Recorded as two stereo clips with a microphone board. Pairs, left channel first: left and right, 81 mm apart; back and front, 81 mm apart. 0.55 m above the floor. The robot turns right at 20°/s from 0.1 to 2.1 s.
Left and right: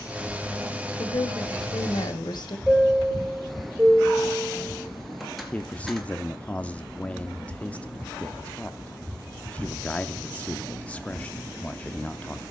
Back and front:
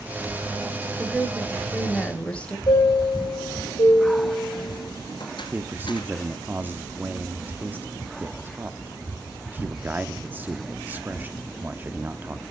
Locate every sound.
1.0 s a woman speaking: 85° left, 2 m; by 2.6 s 105° left, 2 m
2.7 s a chime: straight behind, 2.5 m
5.5 s a man speaking: 35° left, 0.7 m